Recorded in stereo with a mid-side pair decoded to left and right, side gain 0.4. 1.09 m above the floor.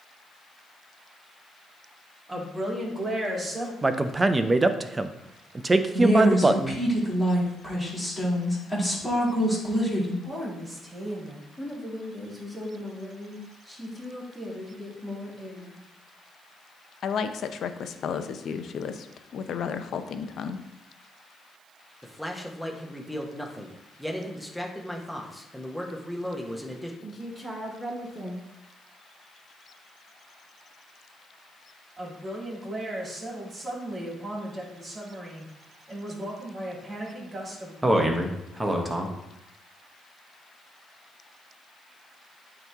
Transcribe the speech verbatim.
A brilliant glare so... My companion made up to him, and taking him by the button... repeated the line of precious stones, and sparkles glittered. Poor Miss Taylor. One of the windows was open already. She threw up the other to get more air. I like such reckless fellows as you, she lisped, with a rather halting tongue. The flash of light had revealed nothing, yet it had distracted my thoughts, and the work of reloading was an addition. Dear child, run within. A brilliant glare settled suddenly upon the deck of the submarine, and was welcomed by a panicking gust of... Hello, Avery. Hello, Tom.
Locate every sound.
2.3 s a woman speaking: 15° right, 1.5 m; by 3.7 s 35° right, 2.5 m
3.8 s a man speaking: 30° right, 0.6 m
5.9 s a woman speaking: 5° right, 3 m
10.2 s a woman speaking: 40° right, 2 m
11.6 s a woman speaking: straight ahead, 2.5 m
17.0 s a woman speaking: 60° left, 0.6 m
22.0 s a man speaking: straight ahead, 1.3 m
27.0 s a woman speaking: 10° left, 3 m
32.0 s a woman speaking: 40° right, 2.5 m
37.8 s a man speaking: 20° right, 1.2 m